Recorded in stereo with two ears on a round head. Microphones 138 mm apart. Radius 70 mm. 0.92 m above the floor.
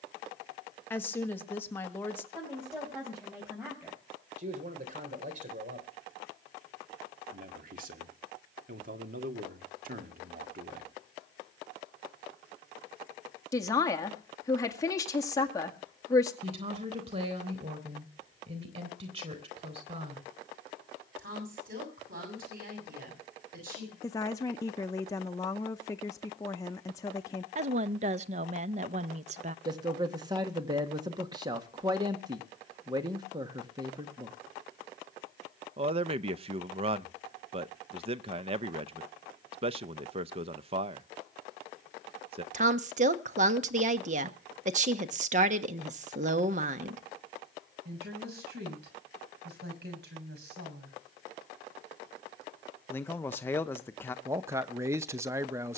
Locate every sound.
0.9 s a woman speaking: 15° left (ahead or behind), 1.6 m
2.3 s a woman speaking: 5° right (ahead or behind), 5.5 m
4.4 s a man speaking: 55° right (ahead or behind), 4 m
7.3 s a man speaking: 60° right (ahead or behind), 1.9 m
13.5 s a man speaking: 20° left (ahead or behind), 2 m
16.4 s a woman speaking: 40° right (ahead or behind), 3.5 m
21.2 s a woman speaking: 60° right (ahead or behind), 7 m
24.0 s a woman speaking: 20° left (ahead or behind), 0.6 m
27.6 s a woman speaking: 45° right (ahead or behind), 0.7 m
29.6 s a man speaking: 25° right (ahead or behind), 1.7 m
35.8 s a man speaking: 40° right (ahead or behind), 0.6 m
42.5 s a woman speaking: 50° right (ahead or behind), 1.2 m
47.9 s a woman speaking: 80° right, 6.5 m
52.9 s a man speaking: 15° left (ahead or behind), 0.8 m
54.2 s a man speaking: 20° right (ahead or behind), 0.6 m